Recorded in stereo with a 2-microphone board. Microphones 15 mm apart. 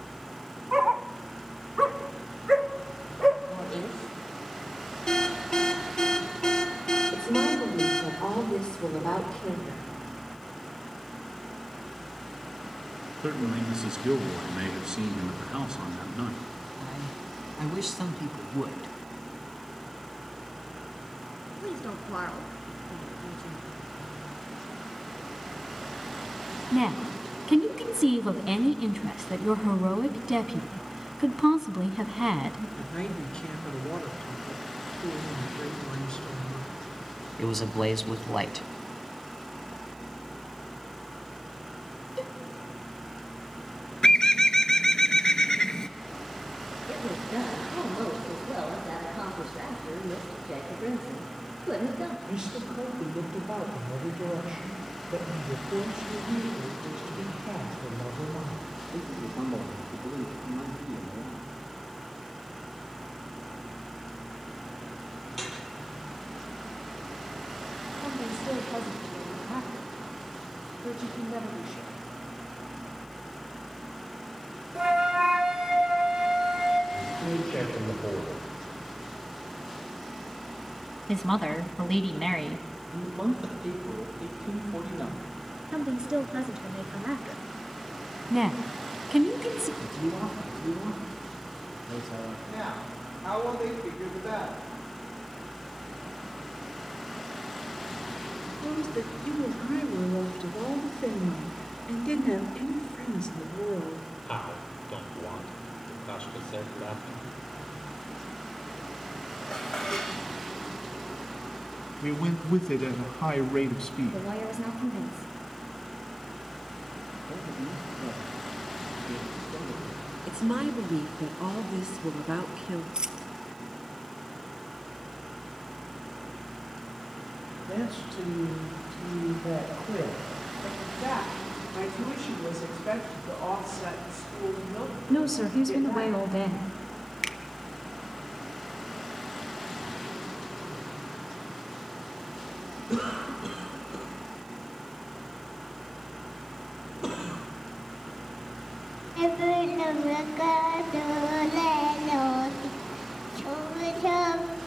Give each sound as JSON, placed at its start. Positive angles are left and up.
{"t": 0.7, "sound": "a dog barking", "side_deg": -50, "distance_m": 0.8}
{"t": 3.5, "sound": "a woman speaking", "side_deg": 40, "distance_m": 5.5}
{"t": 5.1, "sound": "an alarm", "side_deg": 45, "distance_m": 2.5}
{"t": 7.1, "sound": "a woman speaking", "side_deg": 55, "distance_m": 7.5}
{"t": 13.2, "sound": "a man speaking", "side_deg": -45, "distance_m": 2.0}
{"t": 16.8, "sound": "a man speaking", "side_deg": -10, "distance_m": 1.2}
{"t": 21.6, "sound": "a woman speaking", "side_deg": 40, "distance_m": 2.0}
{"t": 26.7, "sound": "a woman speaking", "side_deg": -25, "distance_m": 1.1}
{"t": 32.8, "sound": "a man speaking", "side_deg": 55, "distance_m": 2.5}
{"t": 37.4, "sound": "a man speaking", "side_deg": 10, "distance_m": 1.1}
{"t": 42.2, "sound": "a cowbell", "side_deg": 5, "distance_m": 0.8}
{"t": 44.0, "sound": "a bird", "side_deg": 50, "distance_m": 0.8}
{"t": 46.9, "sound": "a woman speaking", "side_deg": -20, "distance_m": 4.0}
{"t": 52.3, "sound": "a man speaking", "side_deg": -55, "distance_m": 5.5}
{"t": 58.9, "sound": "a man speaking", "side_deg": -40, "distance_m": 7.5}
{"t": 65.3, "sound": "dripping", "side_deg": 0, "distance_m": 6.0}
{"t": 68.0, "sound": "a woman speaking", "side_deg": -25, "distance_m": 7.0}
{"t": 74.8, "sound": "a flute", "side_deg": -50, "distance_m": 1.4}
{"t": 76.9, "sound": "a man speaking", "side_deg": 55, "distance_m": 8.0}
{"t": 81.1, "sound": "a woman speaking", "side_deg": 10, "distance_m": 1.3}
{"t": 82.9, "sound": "a man speaking", "side_deg": -40, "distance_m": 7.0}
{"t": 85.7, "sound": "a woman speaking", "side_deg": -60, "distance_m": 2.5}
{"t": 88.3, "sound": "a woman speaking", "side_deg": -15, "distance_m": 1.0}
{"t": 89.8, "sound": "a man speaking", "side_deg": -10, "distance_m": 5.5}
{"t": 92.5, "sound": "a woman speaking", "side_deg": -5, "distance_m": 9.5}
{"t": 98.5, "sound": "a woman speaking", "side_deg": 65, "distance_m": 2.5}
{"t": 104.3, "sound": "a man speaking", "side_deg": 55, "distance_m": 5.5}
{"t": 109.5, "sound": "dishes clattering", "side_deg": 35, "distance_m": 7.0}
{"t": 112.0, "sound": "a man speaking", "side_deg": 30, "distance_m": 1.2}
{"t": 114.1, "sound": "a woman speaking", "side_deg": -30, "distance_m": 3.5}
{"t": 117.3, "sound": "a man speaking", "side_deg": -50, "distance_m": 5.0}
{"t": 120.3, "sound": "a woman speaking", "side_deg": -50, "distance_m": 1.7}
{"t": 122.9, "sound": "a dropped coin", "side_deg": -60, "distance_m": 1.4}
{"t": 127.7, "sound": "a man speaking", "side_deg": -5, "distance_m": 6.0}
{"t": 130.8, "sound": "a woman speaking", "side_deg": 0, "distance_m": 9.5}
{"t": 135.1, "sound": "a woman speaking", "side_deg": 10, "distance_m": 2.5}
{"t": 137.2, "sound": "a finger snap", "side_deg": 15, "distance_m": 0.8}
{"t": 142.9, "sound": "a cough", "side_deg": -30, "distance_m": 5.5}
{"t": 149.2, "sound": "singing", "side_deg": -15, "distance_m": 1.4}